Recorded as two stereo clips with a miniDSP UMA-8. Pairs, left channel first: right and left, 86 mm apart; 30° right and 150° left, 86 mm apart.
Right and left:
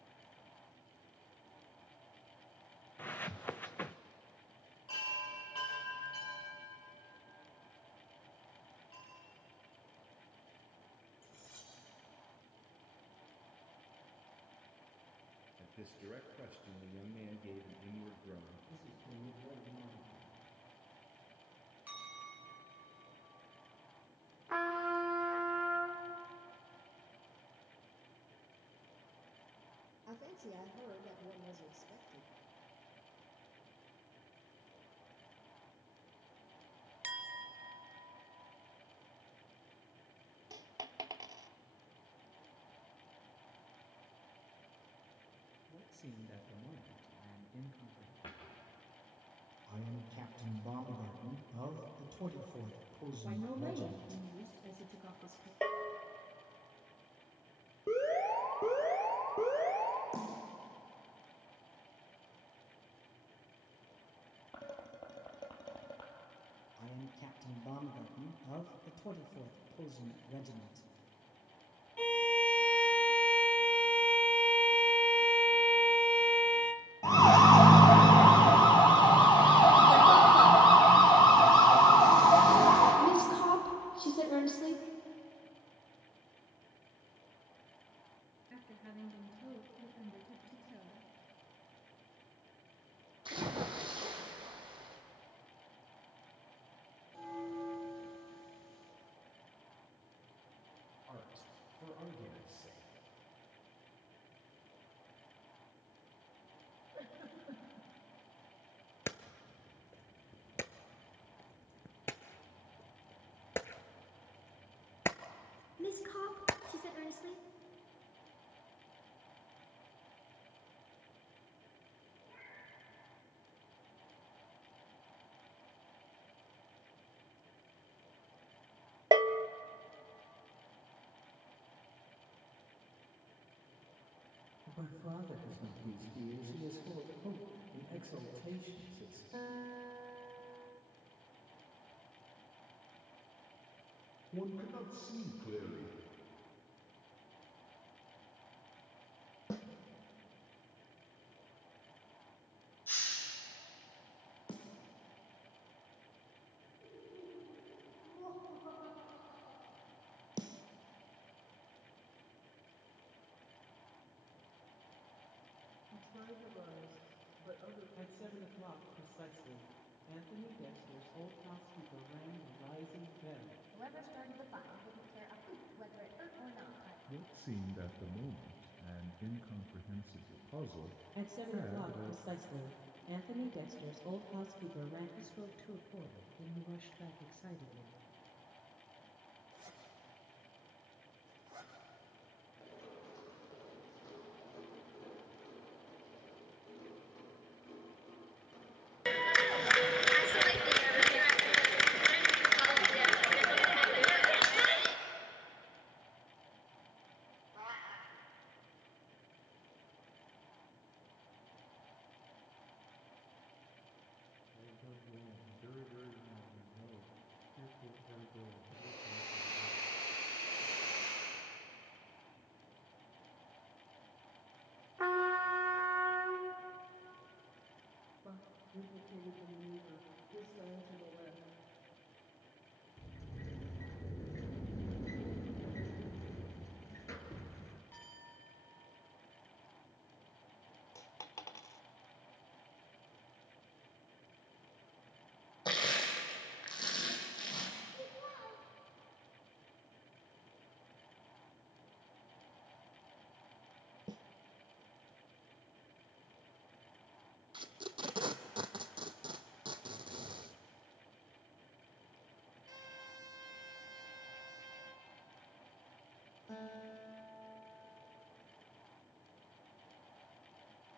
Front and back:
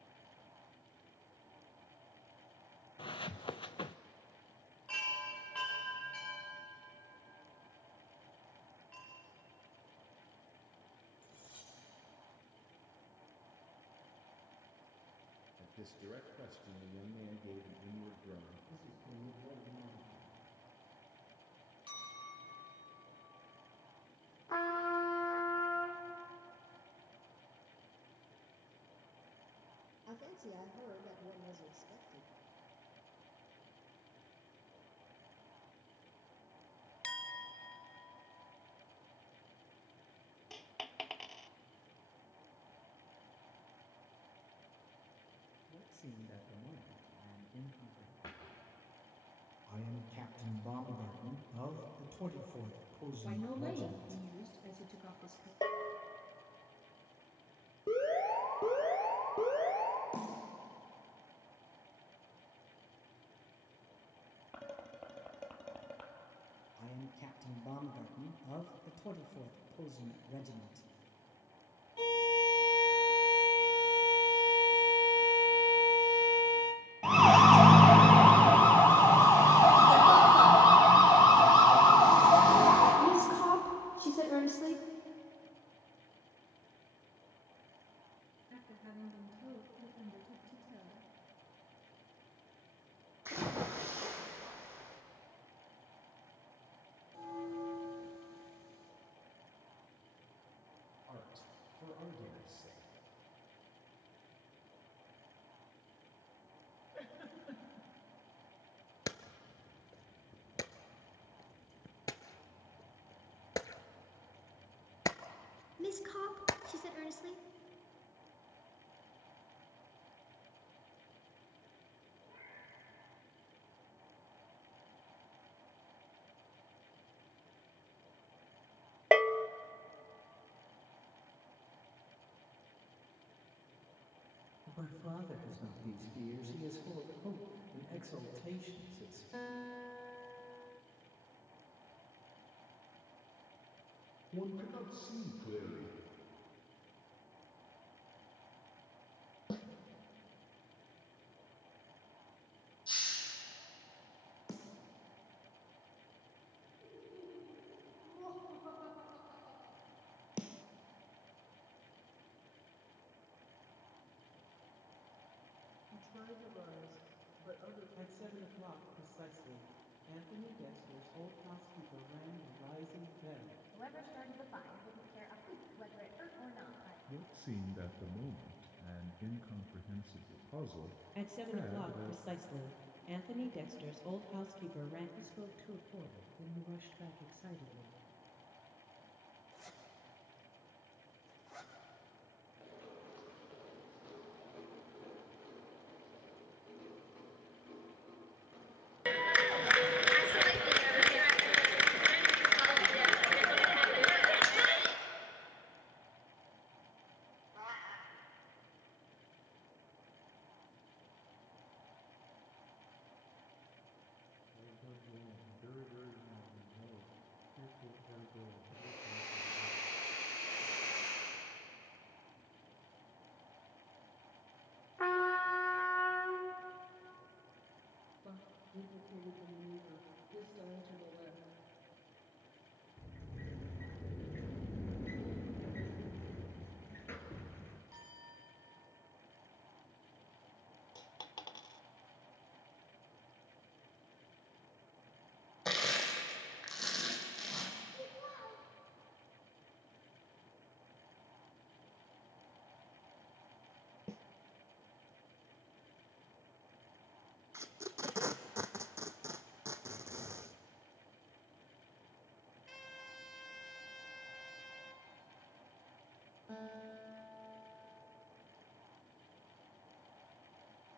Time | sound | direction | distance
3.0 | footsteps | 25° right | 0.6 m
4.9 | a chime | 105° right | 9 m
11.2 | cutlery clinking | 30° right | 4.5 m
15.6 | a man speaking | 160° left | 2 m
18.7 | a man speaking | straight behind | 8 m
21.9 | a clink | 160° left | 9 m
24.5 | a trumpet | 10° left | 3 m
30.1 | a woman speaking | 130° left | 2.5 m
37.0 | a clink | 35° left | 0.8 m
40.5 | a dropped coin | 60° left | 0.5 m
45.7 | a man speaking | 5° right | 2 m
48.2 | a cupboard door | 75° right | 4.5 m
49.7 | a man speaking | 95° left | 3.5 m
53.2 | a woman speaking | 45° left | 1.7 m
55.6 | a bell | 15° right | 2 m
57.9 | an alarm | 40° right | 2.5 m
60.1 | a snare drum | 35° right | 5 m
64.5 | dishes clattering | 110° right | 2 m
66.8 | a man speaking | 65° right | 2 m
72.0 | a violin | 20° right | 0.6 m
77.0 | a siren | 130° right | 3 m
83.0 | a woman speaking | 90° right | 3.5 m
88.5 | a woman speaking | 165° left | 2.0 m
93.2 | a splash | 90° left | 2.5 m
97.1 | a bell | 175° right | 4 m
101.1 | a man speaking | 165° left | 4.5 m
106.9 | a giggle | 55° left | 6 m
109.1 | hammering | 40° right | 0.6 m
115.8 | a woman speaking | 125° right | 1.6 m
122.3 | a cat meowing | 170° right | 9 m
129.1 | a bell | 75° left | 0.6 m
134.7 | a man speaking | 95° left | 5.5 m
139.3 | a guitar | 60° left | 5 m
144.3 | a man speaking | 30° right | 3.5 m
149.5 | a snare drum | 40° right | 2 m
152.9 | a hiss | 25° right | 3.5 m
154.5 | a snare drum | 75° right | 3 m
156.8 | laughter | 120° right | 8 m
160.4 | a snare drum | 75° left | 0.9 m
165.9 | a woman speaking | 110° left | 5.5 m
168.0 | a woman speaking | 160° right | 4 m
173.7 | a woman speaking | 35° left | 5 m
177.1 | a man speaking | 110° left | 1.4 m
181.2 | a woman speaking | 75° left | 3 m
185.2 | a woman speaking | 160° right | 1.8 m
189.5 | a zipper | 60° left | 5.5 m
192.6 | running footsteps | 140° right | 8.5 m
199.1 | a clap | 160° right | 1.2 m
204.4 | a pop | 90° right | 1.7 m
207.6 | a cat meowing | 115° left | 2.5 m
214.5 | a man speaking | 45° right | 2.5 m
218.7 | a hiss | 90° right | 9 m
225.0 | a trumpet | 35° left | 4.5 m
228.2 | a woman speaking | 145° left | 4.5 m
233.0 | a sliding door | 75° right | 1.9 m
237.9 | a clink | 155° right | 7.5 m
240.9 | a dropped coin | 45° right | 0.6 m
245.7 | crushing | 115° right | 3.5 m
247.9 | a child speaking | 60° right | 5.5 m
254.1 | a snare drum | 100° left | 0.7 m
257.5 | tape being pulled | 95° left | 0.8 m
262.7 | a trumpet | 65° left | 2 m
266.5 | a guitar | 140° right | 5.5 m